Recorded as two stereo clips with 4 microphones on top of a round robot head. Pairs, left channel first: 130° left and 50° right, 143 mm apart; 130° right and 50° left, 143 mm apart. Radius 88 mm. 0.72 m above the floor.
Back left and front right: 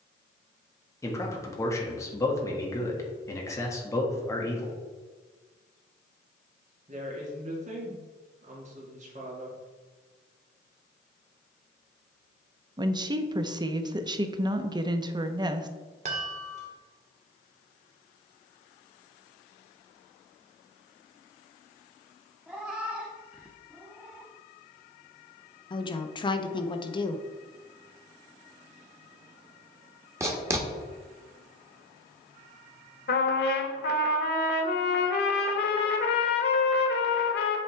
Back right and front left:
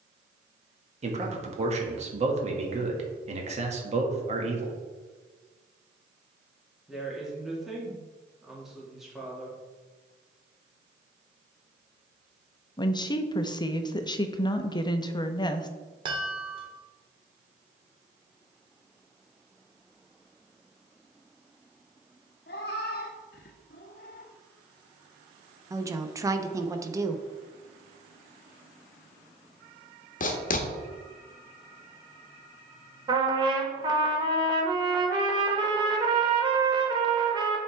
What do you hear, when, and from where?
1.0 s a man speaking: 65° left, 1.4 m
6.9 s a woman speaking: 35° right, 1.9 m
12.8 s a woman speaking: 90° right, 0.6 m
16.1 s a chime: 5° right, 1.0 m
22.5 s a cat meowing: 135° right, 0.8 m
25.7 s a woman speaking: 105° left, 0.7 m
30.2 s writing: 120° right, 1.1 m
33.1 s a trumpet: 110° left, 0.9 m